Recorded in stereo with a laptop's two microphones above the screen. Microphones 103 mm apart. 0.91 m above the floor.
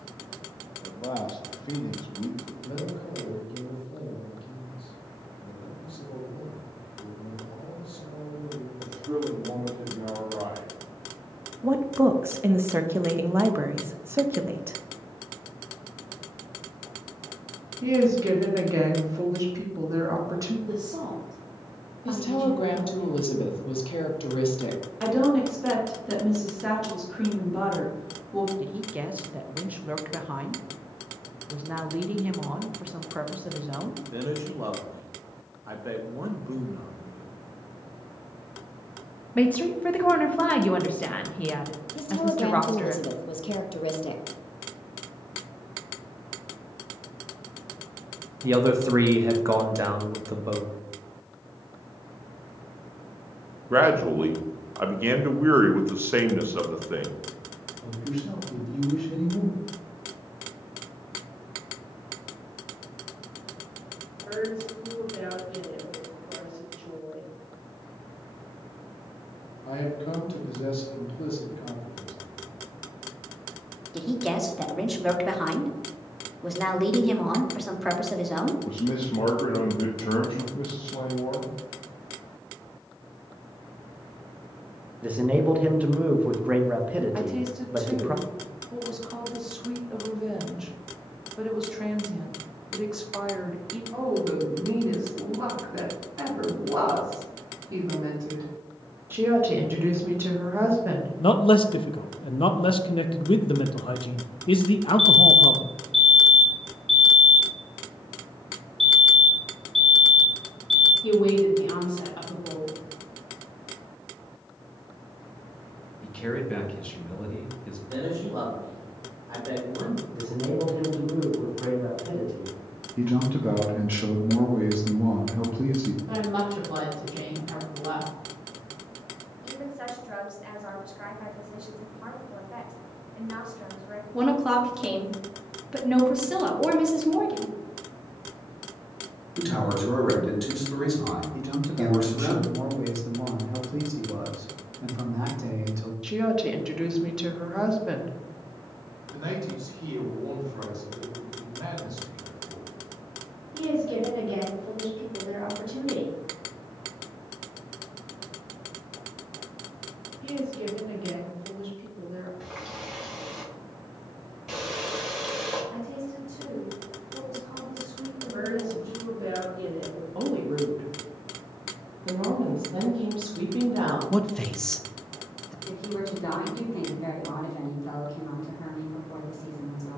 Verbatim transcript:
The last, Ephesians, we let him know that came with flame, the keys, and the peaceable Lord, it's really wonderful in our ride. What books in the circulating libraries circulate? He has given a gang of foolish people their opportunity to solve. His telegram to Elizabeth was characteristic. I don't expect that Missus Satchel's cream and butter will... Did he guess that Winch lurked behind? Was now leading him on for some purpose of his own? Finish lovely. I bet one boon on you. Made straight for the corner flag, you understand, he added. His telegram to Elizabeth was characteristic. The other three had gone down with the boat. Gradually, I began to weary with the sameness of the thing. Help yourself if you wish any more. Birds flew about in it with cries of joy. I have come to possess implicit confidence. Did he guess that Wrench lurked behind? Was now leading him on for some purpose of his own? Was Miss Margaret on good terms with Missus Langmore? This enabled him to move with great rapidity. I tasted but too what was called the sweet of revenge, but it was transient. It expired. Oh, the meanest luck that ever was, he lamented. She ought to introduce me to her husband. Not less difficult, and not less connected with the mental hygiene, is the alcohol problem. He awaited the onset of the bowl. He carried back his humility, his finish love. I bet one. This enabled him to move with great rapidity. He jumped about and showed more ways than one how pleased he was. I'm much obliged to Jane, however left. Even such drugs as are prescribed by physicians have harmful effects, and nostrums were... One o'clock came, but no Priscilla or Missus Morgan. The towers were erected two stories high. He jumped about and showed more ways than one how pleased he was. And from that day until... She ought to introduce me to her husband. The natives here warned for us that it would be madness to be. He has given again foolish people their opportunity. He has given again foolish people their opportunity. I tasted too what was called the sweet birds flew about in it. Only rude. The Normans then came sweeping down. What face? If he were to die, you'd think it very odd if any fellow came on to Hermine before the season was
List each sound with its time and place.
0.8 s a man speaking: 50° left (ahead or behind), 0.7 m
2.6 s a man speaking: 65° left (ahead or behind), 1.5 m
8.8 s a man speaking: 50° right (ahead or behind), 1.4 m
11.6 s a woman speaking: 25° right (ahead or behind), 0.7 m
17.8 s a woman speaking: 35° right (ahead or behind), 1.3 m
20.6 s a woman speaking: 45° right (ahead or behind), 0.7 m
22.1 s a woman speaking: 70° left (ahead or behind), 1.0 m
25.0 s a woman speaking: 5° right (ahead or behind), 1.0 m
28.6 s a woman speaking: 15° right (ahead or behind), 0.5 m
34.1 s a man speaking: 30° right (ahead or behind), 0.6 m
39.4 s a woman speaking: 15° left (ahead or behind), 0.6 m
42.0 s a woman speaking: 65° left (ahead or behind), 0.6 m
48.4 s a man speaking: 35° right (ahead or behind), 0.6 m
53.7 s a man speaking: 25° right (ahead or behind), 0.5 m
57.8 s a man speaking: 5° left (ahead or behind), 1.7 m
64.2 s a woman speaking: 10° right (ahead or behind), 3 m
69.7 s a man speaking: 75° left (ahead or behind), 1.5 m
73.9 s a woman speaking: centre (ahead or behind), 1.3 m
78.7 s a man speaking: 65° left (ahead or behind), 0.7 m
85.0 s a man speaking: 15° right (ahead or behind), 0.7 m
87.1 s a woman speaking: 5° right (ahead or behind), 0.8 m
93.9 s a woman speaking: 40° right (ahead or behind), 2.0 m
99.1 s a woman speaking: 25° right (ahead or behind), 1.0 m
101.2 s a man speaking: 65° left (ahead or behind), 0.5 m
105.0 s a fire alarm: 5° left (ahead or behind), 1.4 m
111.0 s a woman speaking: 50° left (ahead or behind), 1.3 m
116.0 s a man speaking: 10° left (ahead or behind), 1.4 m
117.9 s a man speaking: 35° right (ahead or behind), 2.5 m
120.1 s a man speaking: 45° right (ahead or behind), 1.9 m
123.0 s a man speaking: 20° right (ahead or behind), 1.0 m
126.1 s a woman speaking: 50° right (ahead or behind), 2.5 m
129.4 s a woman speaking: 10° right (ahead or behind), 1.8 m
134.1 s a woman speaking: 5° right (ahead or behind), 1.5 m
139.4 s a man speaking: centre (ahead or behind), 1.7 m
141.3 s a man speaking: 30° right (ahead or behind), 1.4 m
146.0 s a woman speaking: 5° right (ahead or behind), 1.2 m
149.1 s a man speaking: 40° right (ahead or behind), 1.9 m
153.5 s a woman speaking: 65° right (ahead or behind), 2 m
160.2 s a woman speaking: 70° right (ahead or behind), 2.5 m
162.4 s a running tap: 5° right (ahead or behind), 3 m
165.7 s a woman speaking: 30° right (ahead or behind), 2 m
168.2 s a woman speaking: 40° right (ahead or behind), 1.7 m
170.2 s a woman speaking: 60° right (ahead or behind), 1.0 m
174.1 s a man speaking: 5° left (ahead or behind), 0.5 m
175.7 s a woman speaking: 40° left (ahead or behind), 2.0 m